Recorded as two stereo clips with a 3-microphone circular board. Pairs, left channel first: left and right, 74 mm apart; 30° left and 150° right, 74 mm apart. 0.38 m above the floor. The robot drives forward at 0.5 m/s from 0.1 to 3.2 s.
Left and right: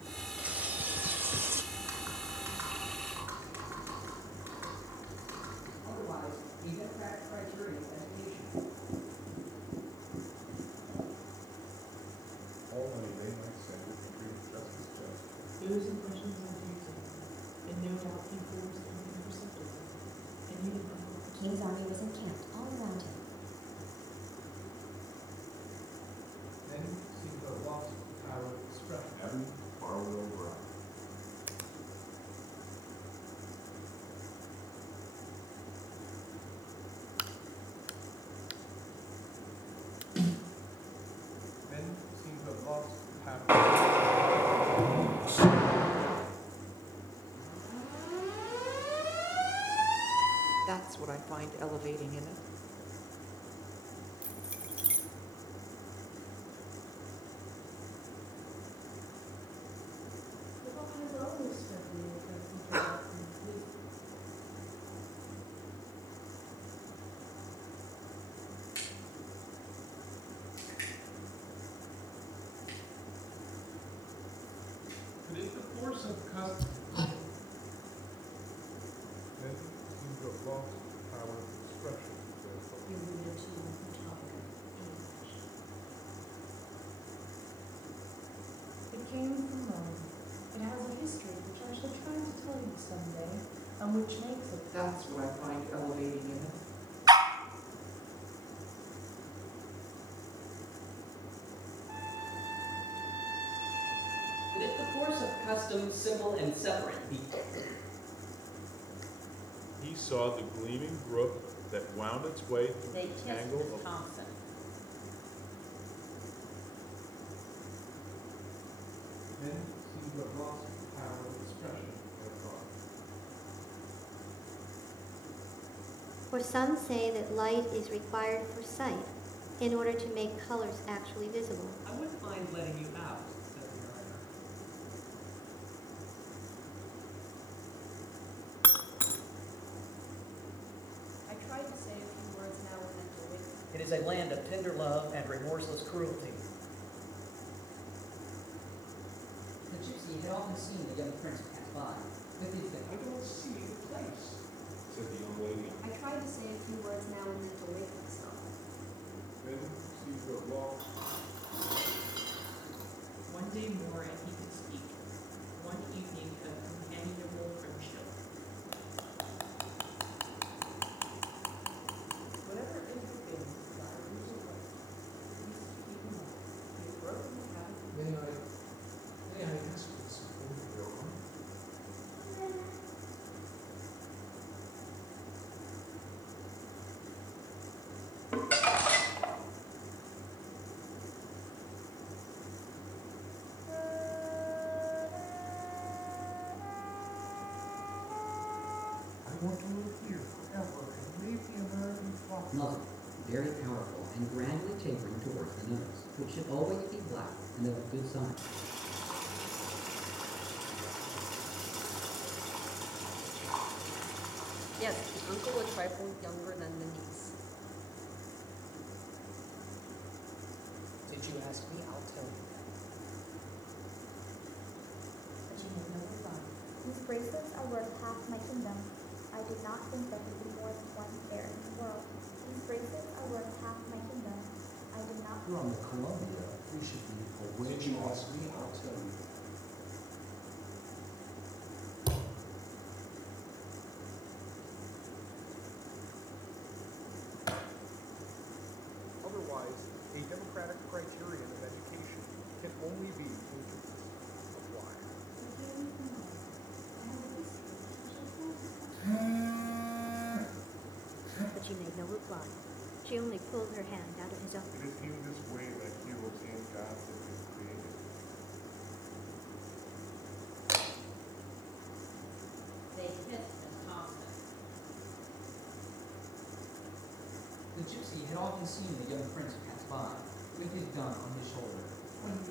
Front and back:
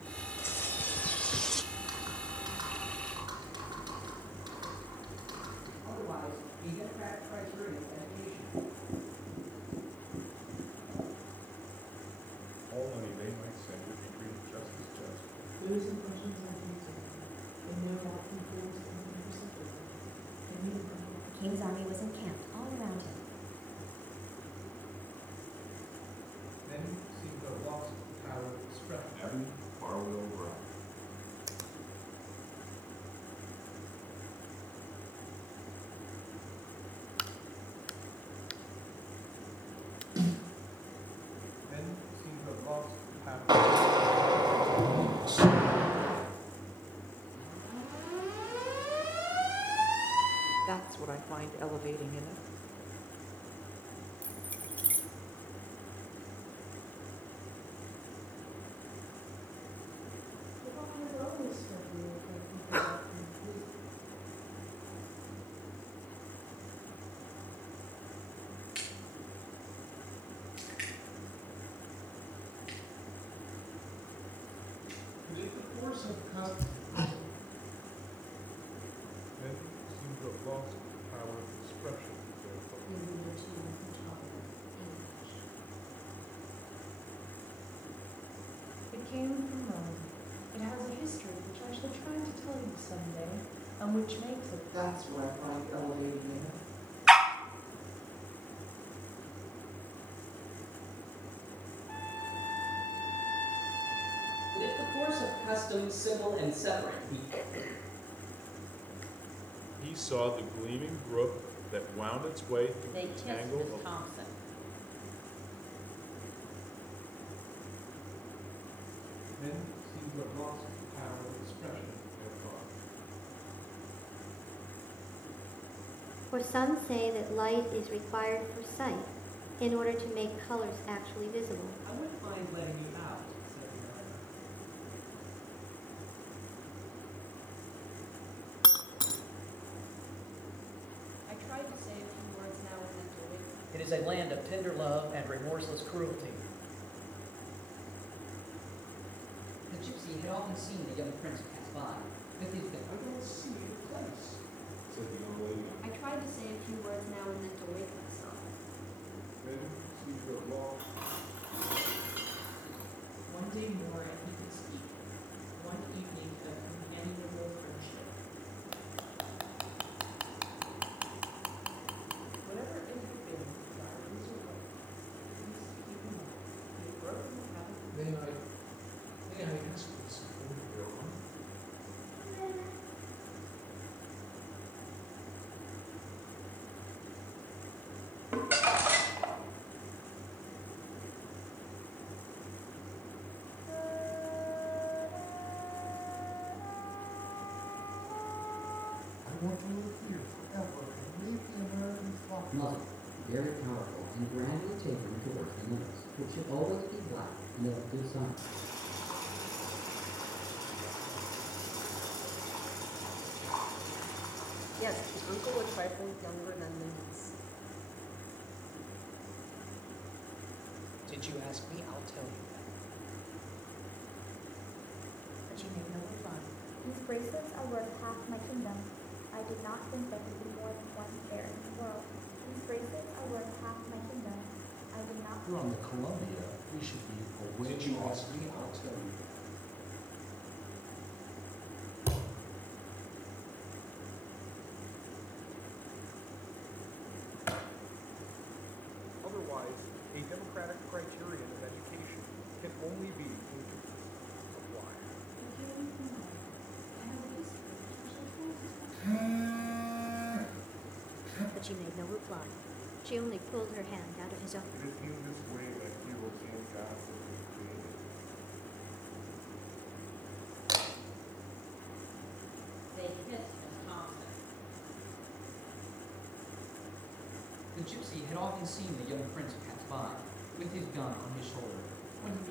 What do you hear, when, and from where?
0.4 s a bird: 20° right, 1.1 m; by 1.6 s 55° right, 0.7 m
1.7 s typing on a keyboard: 140° right, 2 m; by 5.7 s 150° right, 2.5 m
5.8 s a man speaking: 135° left, 4 m
8.5 s tapping: 110° right, 1.1 m
12.7 s a man speaking: 75° right, 2.0 m
15.6 s a woman speaking: 175° left, 7.5 m
21.3 s a woman speaking: 90° right, 2.5 m
26.7 s a man speaking: 125° left, 8 m
29.1 s a man speaking: 120° left, 3 m
31.5 s a finger snap: 150° right, 1.0 m
37.2 s a crack: 35° right, 0.6 m
40.2 s a snare drum: straight behind, 6 m
41.7 s a man speaking: 155° left, 2.5 m
43.5 s a drill: 150° right, 2 m
45.4 s an alarm: 145° left, 4 m
50.7 s a woman speaking: 5° left, 1.0 m
54.2 s keys jangling: 25° right, 0.8 m
60.6 s a woman speaking: 165° left, 6.5 m
62.7 s breathing: 35° right, 1.3 m
68.8 s a crack: 130° left, 7.5 m
75.3 s a man speaking: 160° right, 4.5 m
76.6 s hammering: 85° left, 1.1 m
79.4 s a man speaking: 125° left, 1.4 m
82.9 s a woman speaking: 30° left, 5.5 m
88.9 s a woman speaking: 40° right, 2.5 m
94.7 s a woman speaking: 175° right, 5 m
97.1 s a dog barking: 70° right, 0.7 m
101.9 s a trumpet: 35° right, 1.9 m
104.5 s a man speaking: 160° left, 6.5 m
107.3 s throat clearing: 90° left, 1.4 m
109.8 s a man speaking: 135° left, 1.3 m
112.9 s a woman speaking: 145° left, 2 m
119.4 s a man speaking: 140° left, 8 m
126.3 s a woman speaking: 20° left, 1.3 m
131.8 s a man speaking: 170° left, 4.5 m
138.6 s breaking glass: 30° left, 0.6 m
141.3 s a woman speaking: 145° left, 2 m
143.7 s a man speaking: 145° left, 2 m
149.7 s a man speaking: 130° left, 6.5 m
152.9 s a man speaking: 165° left, 7.5 m
155.8 s a woman speaking: 40° right, 3 m
159.4 s a man speaking: 155° left, 7 m
160.8 s dishes clattering: 85° right, 3 m
163.3 s a woman speaking: 20° left, 5 m
168.7 s cutlery clinking: 145° left, 0.9 m
172.5 s a woman speaking: 140° left, 2 m
177.9 s a man speaking: 130° left, 8 m
182.2 s a child speaking: 130° left, 5 m
188.3 s crumpling: 155° left, 2 m
193.7 s a flute: 5° right, 1.3 m
199.2 s a man speaking: 40° left, 2.5 m
202.5 s a man speaking: 175° right, 7 m
208.4 s boiling: straight ahead, 4.5 m
214.8 s a woman speaking: straight ahead, 1.6 m
221.1 s a man speaking: 75° right, 1.6 m
225.5 s a woman speaking: 60° right, 2.5 m
226.8 s a woman speaking: 65° left, 1.6 m
232.4 s a woman speaking: 115° right, 1.7 m
235.5 s a man speaking: 45° right, 2.5 m
237.6 s a man speaking: 130° left, 8 m
242.1 s a thud: 90° right, 3 m
247.5 s a clap: 80° left, 2 m
249.2 s a man speaking: 110° right, 1.2 m
255.4 s a woman speaking: 130° left, 8.5 m
258.9 s a phone buzzing: 115° left, 6 m
261.6 s a woman speaking: 110° left, 0.8 m
264.7 s a man speaking: 160° left, 2.5 m
270.7 s a camera shutter: 140° right, 1.5 m
272.9 s a woman speaking: 150° left, 7 m
277.8 s a man speaking: 130° left, 3.5 m